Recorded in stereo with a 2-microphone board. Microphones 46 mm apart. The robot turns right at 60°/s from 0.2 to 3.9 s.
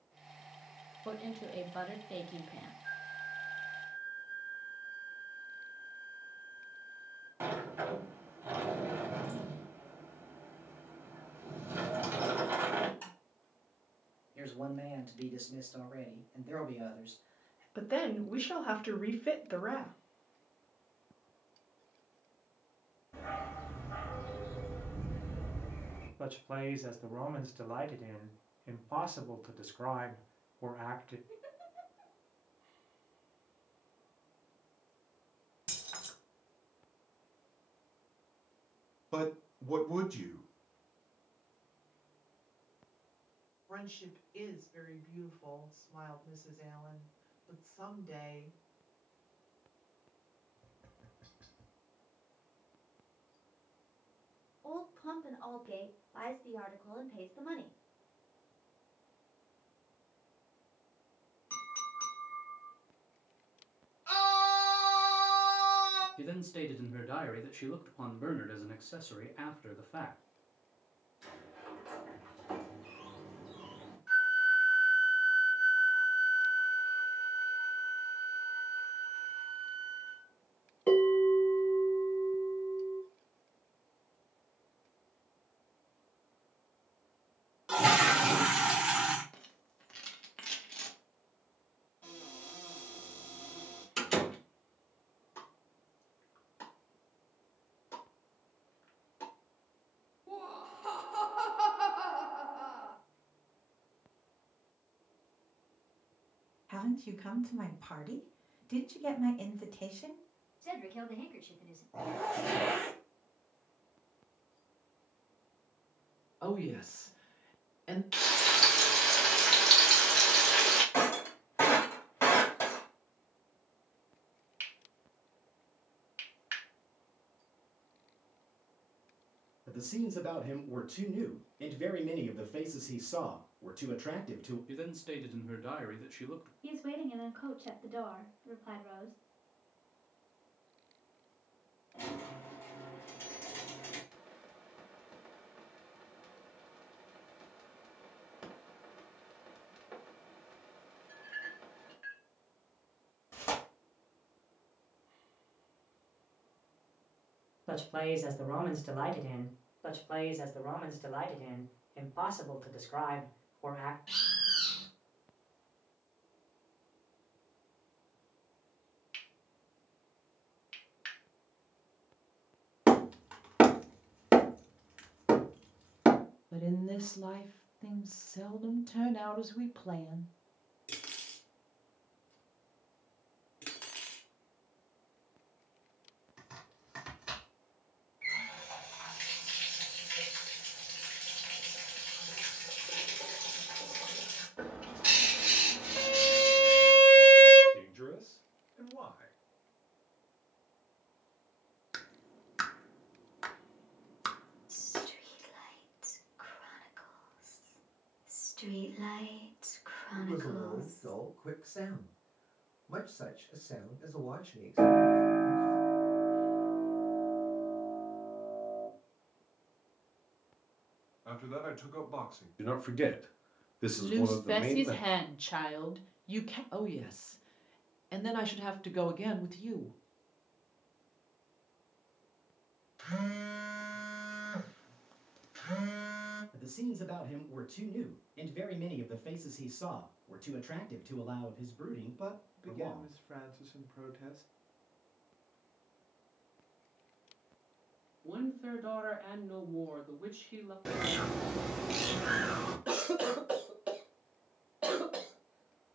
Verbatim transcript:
Put into a buttered baking pan. Here's one man to be dismissed already, and there'll be others. But then we shall have to refit the raft. Such plays as the Romans delighted in, impossible to describe, were acted. But what would you? Friendship is very beautiful, smiled Missus Allen, but someday... Old Plump in Aldgate buys the article and pays the money. She then stated in her diary that she looked upon Bernard as an accessory after the fact. Haven't you come to my party? Didn't you get my invitation? Cedric held a handkerchief in his... Oh, yes. And... The scenes about him were too new, and very many of the faces he saw were too attractive to... She then stated in her diary that she looked... He is waiting in a coach at the door, replied Rose. Such plays as the Romans delighted in, such plays as the Romans delighted in, impossible to describe or act. But in this life, things seldom turn out as we plan. Streetlight Chronicles. It was a low, dull, quick sound, much such a sound as a watch makes. After that, I took up boxing. Do not forget, this is Loose one of the Bessie's main... hand, child. You can't... Oh, yes. And then I should have to go again with you. The scenes about him were too new, and very many of the faces he saw were too attractive to allow of his brooding, but began Miss Francis in protest. One fair daughter and no more, the which he left...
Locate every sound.
1.1 s a woman speaking: 10° right (ahead or behind), 0.7 m; by 2.7 s 25° left (ahead or behind), 0.7 m
2.8 s a flute: 5° left (ahead or behind), 0.6 m; by 7.3 s 25° left (ahead or behind), 0.6 m
7.4 s a sliding door: 55° right (ahead or behind), 0.7 m
13.0 s tapping: 45° left (ahead or behind), 1.4 m
14.3 s a man speaking: 45° right (ahead or behind), 1.3 m
17.8 s a woman speaking: 30° left (ahead or behind), 0.7 m
23.1 s a dog barking: 80° left, 1.5 m
26.2 s a man speaking: 30° right (ahead or behind), 0.7 m
31.3 s a giggle: 30° left (ahead or behind), 2 m
35.7 s keys jangling: 45° right (ahead or behind), 1.0 m
39.1 s a man speaking: 10° right (ahead or behind), 0.7 m
43.7 s a woman speaking: 25° left (ahead or behind), 1.9 m
50.6 s tapping: 30° right (ahead or behind), 0.5 m
54.6 s a woman speaking: 35° left (ahead or behind), 0.9 m
61.5 s a clink: 60° left (ahead or behind), 1.8 m
64.1 s a scream: 45° left (ahead or behind), 1.1 m
66.2 s a man speaking: 30° left (ahead or behind), 0.6 m
71.2 s a sliding door: 5° right (ahead or behind), 1.3 m
74.1 s a flute: 10° right (ahead or behind), 1.3 m
80.9 s a bell: 40° left (ahead or behind), 1.2 m
87.7 s a toilet flushing: 20° right (ahead or behind), 0.9 m
89.3 s a rattle: 20° left (ahead or behind), 0.7 m
92.0 s a cupboard door: 40° left (ahead or behind), 1.4 m
94.0 s a door slam: 10° left (ahead or behind), 1.1 m
95.3 s a pop: 60° left (ahead or behind), 1.2 m
100.3 s laughter: 10° right (ahead or behind), 0.5 m
106.7 s a woman speaking: 20° left (ahead or behind), 0.9 m
110.6 s a woman speaking: 30° left (ahead or behind), 2 m
111.9 s a zipper: 15° left (ahead or behind), 1.3 m
116.4 s a woman speaking: 20° left (ahead or behind), 1.3 m
118.1 s frying: 10° left (ahead or behind), 1.2 m
120.9 s breaking glass: 65° left (ahead or behind), 1.6 m
124.6 s cutlery clinking: 60° right (ahead or behind), 0.9 m
129.7 s a man speaking: 20° right (ahead or behind), 0.9 m
134.7 s a man speaking: 10° right (ahead or behind), 0.6 m
136.6 s a woman speaking: 35° right (ahead or behind), 1.2 m
141.9 s a squeak: 60° left (ahead or behind), 1.2 m
144.1 s a pop: 20° right (ahead or behind), 1.3 m
151.1 s a clink: 50° right (ahead or behind), 0.7 m
153.3 s tearing paper: 65° left (ahead or behind), 1.2 m
157.7 s a man speaking: 15° right (ahead or behind), 0.9 m
159.8 s a man speaking: 35° left (ahead or behind), 1.7 m
164.1 s a bird: 5° left (ahead or behind), 0.9 m
169.1 s cutlery clinking: 30° left (ahead or behind), 0.8 m
172.9 s hammering: 30° right (ahead or behind), 0.6 m
176.5 s a woman speaking: 20° left (ahead or behind), 0.6 m
180.9 s cutlery clinking: 40° left (ahead or behind), 0.6 m
186.4 s chopping: 20° right (ahead or behind), 1.6 m
188.2 s a running tap: 30° left (ahead or behind), 1.2 m
194.6 s a bird: 30° right (ahead or behind), 1.3 m
196.0 s a violin: 50° left (ahead or behind), 1.3 m
197.7 s a man speaking: 30° left (ahead or behind), 0.6 m
201.9 s a clap: centre (ahead or behind), 0.6 m
204.7 s whispering: 20° left (ahead or behind), 1.5 m
210.1 s a man speaking: 25° left (ahead or behind), 2 m
214.8 s a piano: 20° right (ahead or behind), 1.3 m
221.2 s a man speaking: 15° left (ahead or behind), 1.1 m
222.6 s a man speaking: 20° left (ahead or behind), 0.5 m
224.0 s a woman speaking: 25° left (ahead or behind), 0.5 m
226.7 s a woman speaking: 20° left (ahead or behind), 0.5 m
233.0 s a phone buzzing: 15° left (ahead or behind), 0.5 m
236.5 s a man speaking: 20° left (ahead or behind), 1.0 m
242.2 s a man speaking: 20° right (ahead or behind), 0.6 m
248.2 s a woman speaking: 40° right (ahead or behind), 1.4 m
250.8 s a bird: 5° right (ahead or behind), 0.6 m
252.9 s a cough: 30° right (ahead or behind), 0.8 m